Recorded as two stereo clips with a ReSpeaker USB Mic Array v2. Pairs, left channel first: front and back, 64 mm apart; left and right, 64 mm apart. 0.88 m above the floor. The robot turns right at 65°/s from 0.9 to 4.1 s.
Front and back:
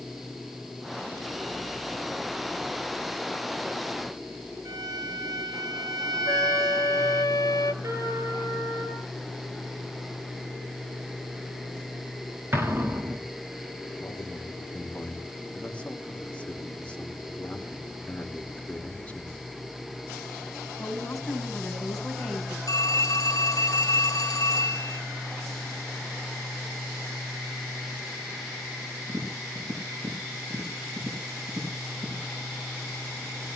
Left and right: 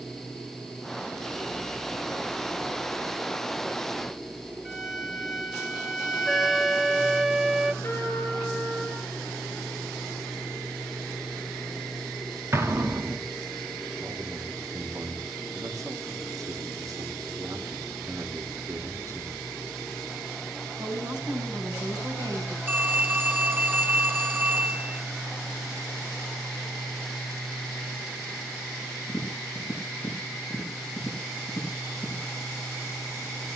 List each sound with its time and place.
4.7 s a violin: 175° right, 1.2 m
6.2 s a flute: 5° right, 2 m
7.8 s a trumpet: 145° left, 6.5 m
12.5 s an explosion: 130° right, 2 m
14.0 s a man speaking: 65° right, 2.5 m
20.8 s a woman speaking: 90° right, 7.5 m
22.7 s a phone ringing: 35° right, 2.5 m
29.1 s tapping: 170° right, 7 m